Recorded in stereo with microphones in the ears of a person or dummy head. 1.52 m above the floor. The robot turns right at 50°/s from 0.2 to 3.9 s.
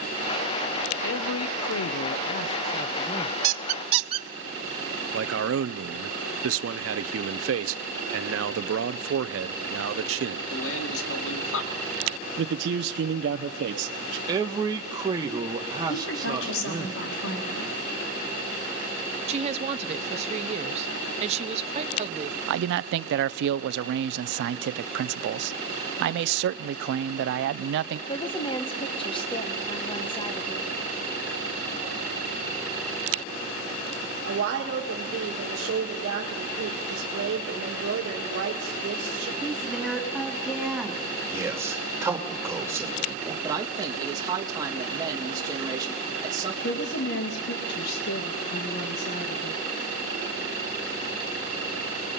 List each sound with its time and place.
1.0 s a man speaking: 70° left, 0.8 m; by 3.3 s 175° right, 0.8 m
3.4 s a squeak: 50° right (ahead or behind), 0.7 m; by 4.3 s 30° right (ahead or behind), 0.7 m
5.1 s a man speaking: 70° right (ahead or behind), 0.7 m
10.5 s a man speaking: 80° left, 2.5 m
12.4 s a man speaking: 55° right (ahead or behind), 0.9 m
14.3 s a man speaking: 20° right (ahead or behind), 1.2 m
15.9 s a woman speaking: 75° left (ahead or behind), 4 m
19.3 s a woman speaking: 30° right (ahead or behind), 0.9 m
22.5 s a man speaking: 65° right (ahead or behind), 0.5 m
28.1 s a woman speaking: 20° left (ahead or behind), 1.1 m
34.2 s a woman speaking: 65° right (ahead or behind), 2.0 m
39.4 s a woman speaking: 5° right (ahead or behind), 3.5 m
41.3 s a man speaking: 15° right (ahead or behind), 2 m
43.4 s a man speaking: 15° right (ahead or behind), 1.5 m
46.6 s a woman speaking: 65° left (ahead or behind), 1.8 m